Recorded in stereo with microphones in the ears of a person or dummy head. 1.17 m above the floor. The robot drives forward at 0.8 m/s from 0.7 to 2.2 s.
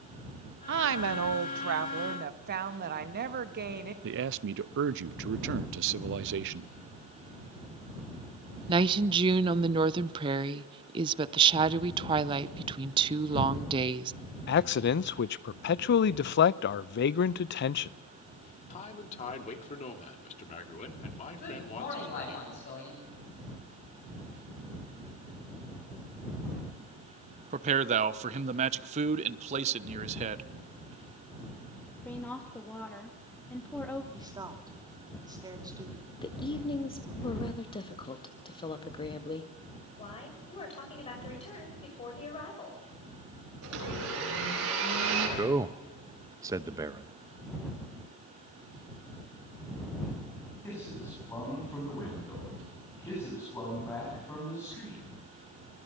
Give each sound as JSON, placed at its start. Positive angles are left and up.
{"t": 0.7, "sound": "a woman speaking", "side_deg": -60, "distance_m": 1.0}
{"t": 4.0, "sound": "a man speaking", "side_deg": -65, "distance_m": 0.5}
{"t": 8.7, "sound": "a woman speaking", "side_deg": -25, "distance_m": 0.7}
{"t": 14.5, "sound": "a man speaking", "side_deg": 55, "distance_m": 0.5}
{"t": 18.7, "sound": "a man speaking", "side_deg": 35, "distance_m": 3.0}
{"t": 21.4, "sound": "a man speaking", "side_deg": 50, "distance_m": 10.0}
{"t": 27.5, "sound": "a man speaking", "side_deg": -35, "distance_m": 0.9}
{"t": 32.0, "sound": "a woman speaking", "side_deg": 10, "distance_m": 1.4}
{"t": 34.1, "sound": "a woman speaking", "side_deg": -20, "distance_m": 2.5}
{"t": 36.1, "sound": "a woman speaking", "side_deg": 25, "distance_m": 1.5}
{"t": 40.0, "sound": "a woman speaking", "side_deg": 35, "distance_m": 5.5}
{"t": 43.6, "sound": "a blender", "side_deg": -85, "distance_m": 10.0}
{"t": 45.4, "sound": "a man speaking", "side_deg": -15, "distance_m": 0.8}
{"t": 50.6, "sound": "a man speaking", "side_deg": 15, "distance_m": 8.5}